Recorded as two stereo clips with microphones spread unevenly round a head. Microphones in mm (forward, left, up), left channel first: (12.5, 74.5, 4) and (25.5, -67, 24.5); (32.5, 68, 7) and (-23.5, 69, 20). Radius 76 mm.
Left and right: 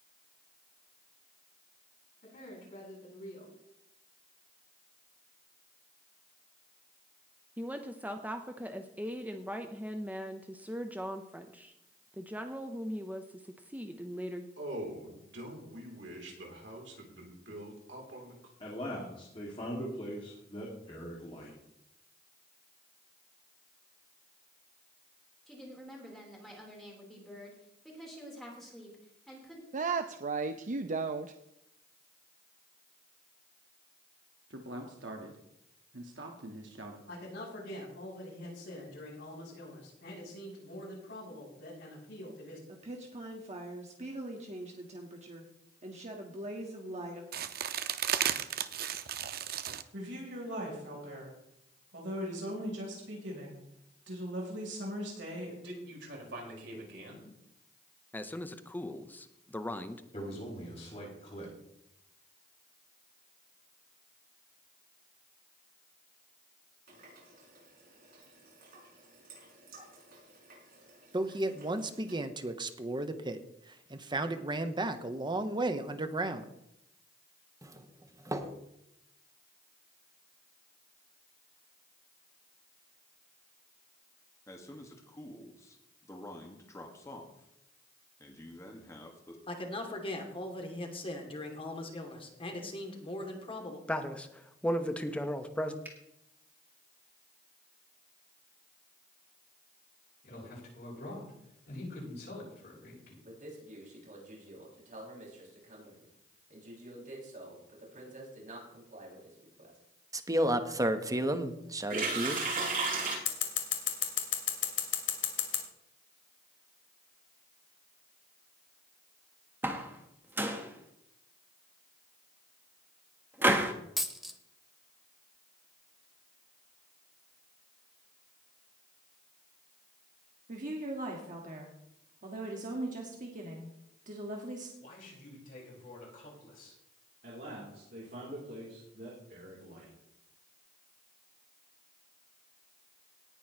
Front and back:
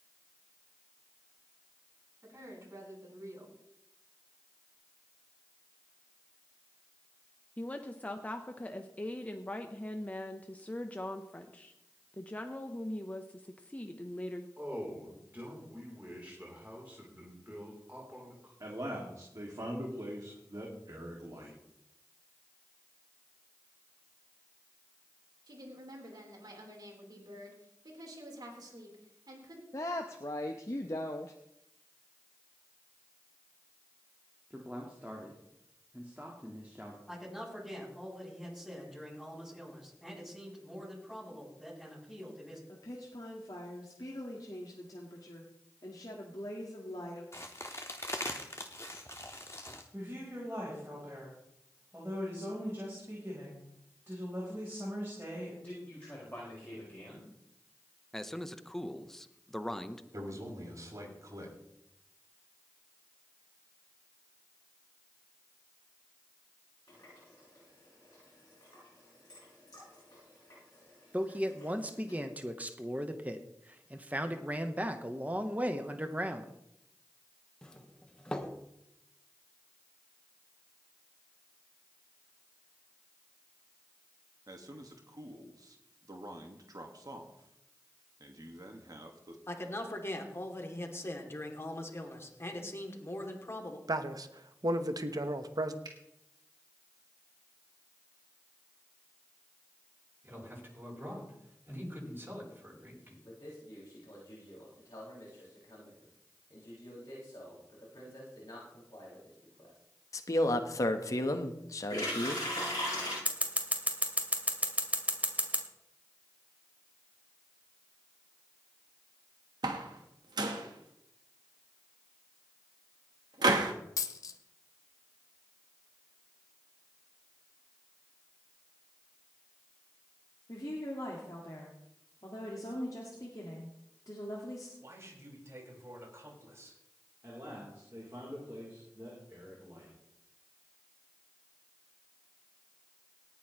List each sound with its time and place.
2.2 s a woman speaking: 140° left, 9 m
7.6 s a woman speaking: straight ahead, 0.8 m
14.6 s a man speaking: 100° right, 3 m
18.6 s a man speaking: 155° left, 2 m
25.5 s a woman speaking: straight behind, 3.5 m
29.7 s a woman speaking: 45° right, 0.6 m
34.5 s a man speaking: 100° right, 1.5 m
37.1 s a man speaking: 90° left, 7.5 m
42.7 s a woman speaking: 35° right, 1.6 m
47.3 s a crack: 75° right, 0.7 m
49.9 s a woman speaking: 110° right, 4 m
55.6 s a man speaking: 75° right, 5 m
58.1 s a man speaking: 50° left, 0.8 m
60.1 s a man speaking: 150° left, 7 m
66.9 s a running tap: 60° right, 6.5 m
71.1 s a man speaking: 120° right, 0.9 m
77.6 s a doorbell: 25° right, 1.1 m
84.5 s a man speaking: 165° left, 1.6 m
89.5 s a man speaking: 40° left, 2.5 m
93.9 s a man speaking: 175° left, 1.0 m
95.8 s a finger snap: 165° right, 2 m
100.2 s a man speaking: 125° left, 8.5 m
103.2 s a man speaking: 45° right, 6 m
110.1 s a man speaking: 15° right, 1.1 m
111.9 s a running tap: 50° right, 8.5 m
113.2 s scissors: 115° left, 2 m
119.6 s a door slam: 165° right, 1.1 m
124.0 s a dropped coin: 5° right, 0.8 m
130.5 s a woman speaking: 45° right, 1.7 m
134.8 s a man speaking: 135° left, 5.5 m
137.2 s a man speaking: 120° right, 3 m